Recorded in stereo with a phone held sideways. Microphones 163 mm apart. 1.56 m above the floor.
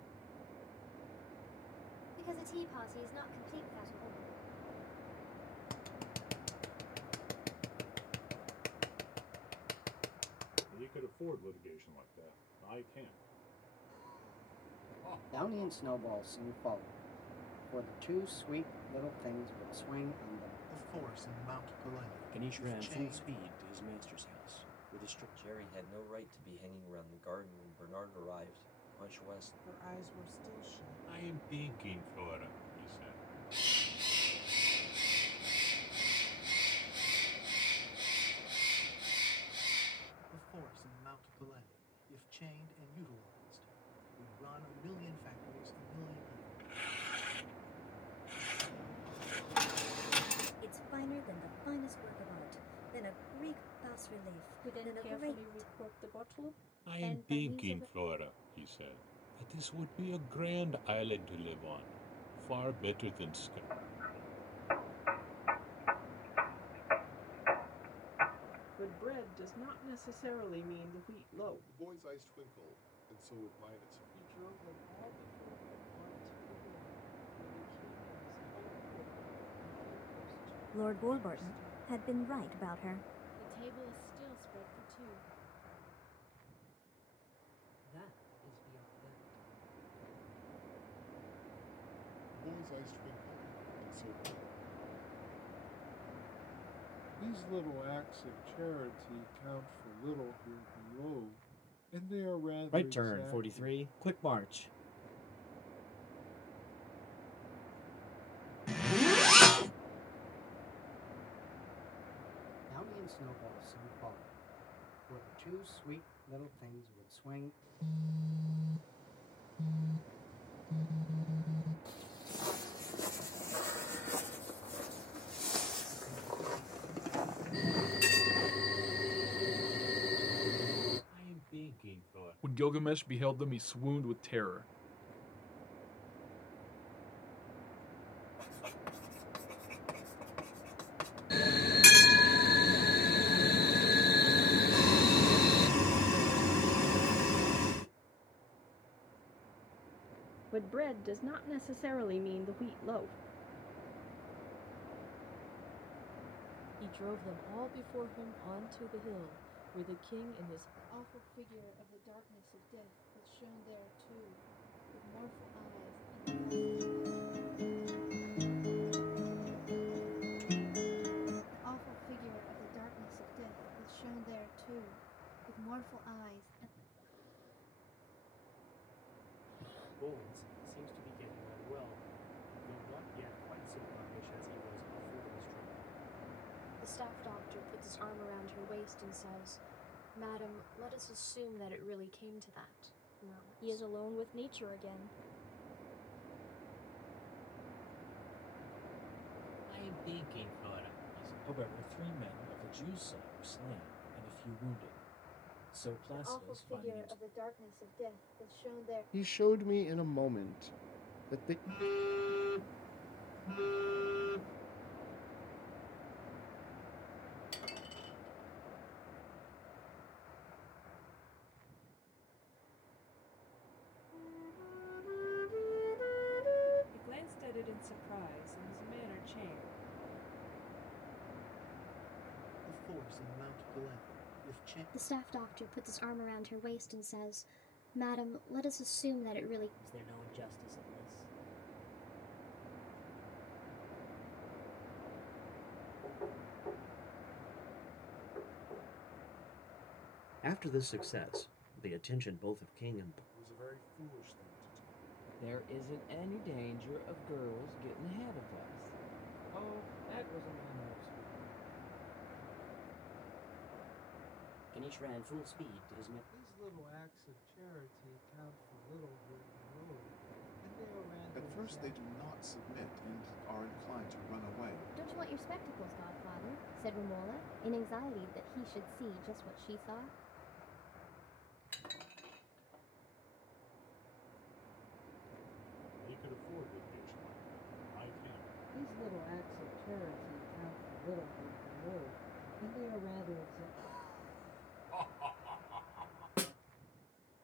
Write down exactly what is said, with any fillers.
Because a tea party is not complete without a woman. You could afford litigation like that. I can't. Downy and Snowball soon followed, for the two sweet little things would swing on the, the force in Mount Galena. Ganesh ran full speed to his master's house, with a strict... Jerry had no right to be hanging around the garden when Bernard arrived, much less... Her eyes were still shut. I am thinking, Flora, he said. The force in Mount Galena, if chained and utilized, would run a million factories a million years. It's finer than the finest work of art, than a Greek bas-relief. We then carefully great... recork the bottle. I am thinking, Flora, he said, that this would be a grand island to live on, far better than Sky. Good bread does not necessarily mean the wheat loaf. The boy's eyes twinkled, and so would mine at some. He drove them all before him onto the hill, where the king and his whole court. Lord Warburton had been right about her. The table is still spread for two. That is beyond that. The boy's eyes twinkled, and so would mine. These little acts of charity count for little here below, and they are rather right turn, exactly. forty-three, quick march. Downy and Snowball soon followed, where the two sweet little things would swing. When Gilgamesh beheld them, he swooned with terror. But bread does not necessarily mean the wheat loaf. He drove them all before him onto the hill, where the king in his awful figure of the darkness of death was shown there too, with mournful eyes and the awful figure of the darkness of death was shown there too, with mournful eyes and Bones seems to be getting on well, though not yet quite so lumpish as he was before his trouble. The staff doctor puts his arm around her waist and says, "Madam, let us assume that it really came to that." No. He is alone with nature again. I am thinking, Flora. However, three men of the Jews' side were slain, and a few wounded. So Placidus, the awful figure of the darkness of death was shown there. He showed me in a moment that the... In surprise, and his manner changed. The force in Mount Galena, if changed. The staff doctor puts his arm around her waist and says, "Madam, let us assume that it really..." Is there no injustice in this? After this success, the attention both of king and... It was a very foolish thing. There isn't any danger of girls getting ahead of us. Oh, that was a manner of speaking. Ganesh ran full speed to his men. These little acts of charity count for little here below, and they are random. At first they do not submit and are inclined to run away. Don't you want your spectacles, Godfather? Said Romola, in anxiety that he should see just what she saw. Could afford litigation like that. I can't. These little acts of charity count for little here below, and they are rather exact.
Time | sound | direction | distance
2.2 | a woman speaking | 25° left (ahead or behind) | 3.5 m
5.7 | a clap | 60° left (ahead or behind) | 0.6 m
10.7 | a man speaking | 45° left (ahead or behind) | 1.6 m
13.9 | laughter | 20° left (ahead or behind) | 3 m
15.3 | a man speaking | 25° left (ahead or behind) | 1.5 m
20.7 | a man speaking | centre (ahead or behind) | 2.5 m
22.3 | a man speaking | 55° right (ahead or behind) | 1.0 m
25.4 | a man speaking | 5° left (ahead or behind) | 3.5 m
29.6 | a woman speaking | 20° left (ahead or behind) | 4.5 m
31.1 | a man speaking | 5° left (ahead or behind) | 3.5 m
33.5 | a bird | 30° right (ahead or behind) | 0.8 m
40.3 | a man speaking | 10° left (ahead or behind) | 2.5 m
46.6 | tearing paper | 10° left (ahead or behind) | 1.6 m
48.6 | a dropped coin | 5° left (ahead or behind) | 1.1 m
50.6 | a woman speaking | 80° left | 1.1 m
54.6 | a woman speaking | 15° left (ahead or behind) | 2.5 m
56.9 | a man speaking | 40° right (ahead or behind) | 0.5 m
63.7 | hammering | 5° left (ahead or behind) | 3.5 m
68.8 | a woman speaking | 20° left (ahead or behind) | 2.5 m
71.7 | a man speaking | 5° right (ahead or behind) | 3 m
74.1 | a woman speaking | 25° left (ahead or behind) | 3 m
80.7 | a woman speaking | 15° left (ahead or behind) | 0.6 m
83.4 | a woman speaking | 30° left (ahead or behind) | 1.5 m
87.8 | a woman speaking | 5° left (ahead or behind) | 4.5 m
92.3 | a man speaking | 55° right (ahead or behind) | 1.0 m
94.2 | a microwave | 50° left (ahead or behind) | 0.6 m
97.2 | a man speaking | 35° left (ahead or behind) | 1.2 m
102.7 | a man speaking | 40° left (ahead or behind) | 0.6 m
108.7 | a zipper | 5° left (ahead or behind) | 0.5 m
112.7 | a man speaking | 25° left (ahead or behind) | 4.5 m
117.6 | a phone buzzing | 30° right (ahead or behind) | 1.4 m
121.8 | footsteps | 30° left (ahead or behind) | 1.7 m
127.5 | a bell | 5° left (ahead or behind) | 4.5 m
131.1 | a man speaking | 20° left (ahead or behind) | 2.5 m
132.4 | a man speaking | 5° right (ahead or behind) | 0.5 m
138.4 | writing | 10° left (ahead or behind) | 3.5 m
141.3 | a bell | 75° left (ahead or behind) | 0.6 m
144.7 | boiling | 20° left (ahead or behind) | 3.5 m
150.5 | a woman speaking | 5° right (ahead or behind) | 0.6 m
156.8 | a woman speaking | 30° right (ahead or behind) | 0.5 m
160.8 | a woman speaking | 30° left (ahead or behind) | 3.5 m
166.3 | a guitar | 15° left (ahead or behind) | 2 m
171.5 | a woman speaking | 20° left (ahead or behind) | 2 m
176.8 | breathing | 15° left (ahead or behind) | 5 m
180.0 | a man speaking | 10° left (ahead or behind) | 2.5 m
186.8 | a woman speaking | 10° left (ahead or behind) | 3.5 m
193.6 | a woman speaking | 30° left (ahead or behind) | 0.7 m
199.7 | a man speaking | 20° left (ahead or behind) | 3.5 m
201.4 | a man speaking | 30° left (ahead or behind) | 3.5 m
206.1 | a woman speaking | 15° left (ahead or behind) | 5 m
209.1 | a man speaking | 70° left (ahead or behind) | 0.5 m
211.7 | a phone buzzing | 5° right (ahead or behind) | 2.5 m
217.5 | dishes clattering | 35° left (ahead or behind) | 1.9 m
224.1 | a flute | 25° left (ahead or behind) | 1.6 m
226.9 | a woman speaking | 40° left (ahead or behind) | 1.3 m
232.7 | a man speaking | 5° right (ahead or behind) | 3 m
234.9 | a woman speaking | 75° left (ahead or behind) | 0.9 m
239.8 | a man speaking | centre (ahead or behind) | 5 m
246.0 | knocking | 15° left (ahead or behind) | 4 m
250.4 | a man speaking | 75° left (ahead or behind) | 0.9 m
253.3 | a man speaking | 15° left (ahead or behind) | 3.5 m
255.4 | a woman speaking | 45° left (ahead or behind) | 0.6 m
259.5 | a man speaking | 30° left (ahead or behind) | 3 m
264.7 | a man speaking | 5° right (ahead or behind) | 1.7 m
266.3 | a man speaking | 20° left (ahead or behind) | 4.5 m
271.3 | a man speaking | 25° left (ahead or behind) | 1.8 m
275.0 | a woman speaking | 20° left (ahead or behind) | 0.7 m
281.7 | dishes clattering | 10° left (ahead or behind) | 2 m
286.0 | a man speaking | 25° left (ahead or behind) | 4 m
288.7 | a man speaking | 20° right (ahead or behind) | 1.8 m
293.8 | laughter | 10° left (ahead or behind) | 4.5 m
296.4 | a snare drum | 15° right (ahead or behind) | 1.0 m